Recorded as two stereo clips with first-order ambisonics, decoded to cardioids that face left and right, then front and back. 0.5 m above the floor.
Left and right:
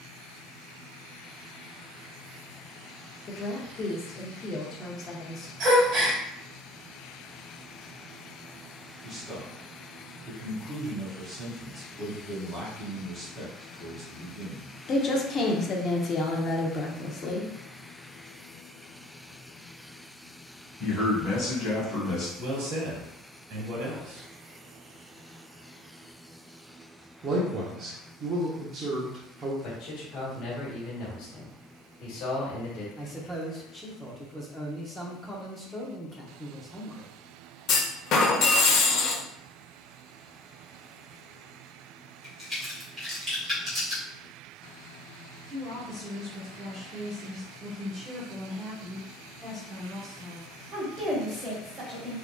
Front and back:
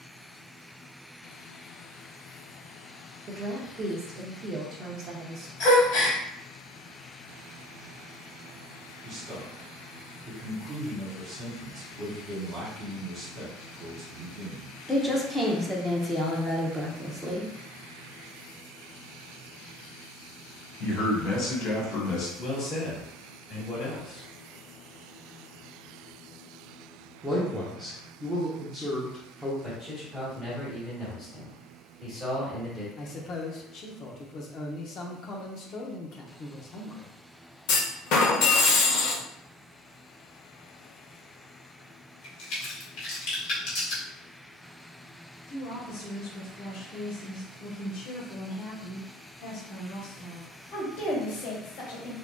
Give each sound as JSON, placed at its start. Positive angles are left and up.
{"t": 3.3, "sound": "a woman speaking", "azimuth_deg": 130, "distance_m": 0.8}
{"t": 5.6, "sound": "a gasp", "azimuth_deg": -40, "distance_m": 1.9}
{"t": 9.0, "sound": "a man speaking", "azimuth_deg": -140, "distance_m": 1.5}
{"t": 14.9, "sound": "a woman speaking", "azimuth_deg": 80, "distance_m": 0.7}
{"t": 20.8, "sound": "a man speaking", "azimuth_deg": 40, "distance_m": 1.5}
{"t": 22.4, "sound": "a man speaking", "azimuth_deg": -50, "distance_m": 1.8}
{"t": 27.2, "sound": "a man speaking", "azimuth_deg": -100, "distance_m": 0.7}
{"t": 29.6, "sound": "a man speaking", "azimuth_deg": 85, "distance_m": 1.5}
{"t": 33.0, "sound": "a man speaking", "azimuth_deg": 0, "distance_m": 0.7}
{"t": 37.7, "sound": "a clunk", "azimuth_deg": 40, "distance_m": 0.8}
{"t": 42.2, "sound": "a crack", "azimuth_deg": -15, "distance_m": 1.7}
{"t": 45.5, "sound": "a woman speaking", "azimuth_deg": -35, "distance_m": 1.3}
{"t": 50.7, "sound": "a woman speaking", "azimuth_deg": -25, "distance_m": 2.0}